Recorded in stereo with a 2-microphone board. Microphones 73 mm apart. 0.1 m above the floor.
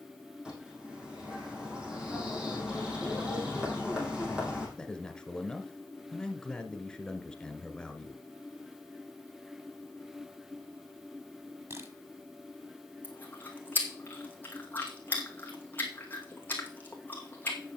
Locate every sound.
0.5 s a bird: 10° right (ahead or behind), 4.5 m
4.8 s a man speaking: 10° left (ahead or behind), 1.1 m
11.7 s a camera shutter: 40° right (ahead or behind), 1.5 m
13.0 s chewing: 25° left (ahead or behind), 2.5 m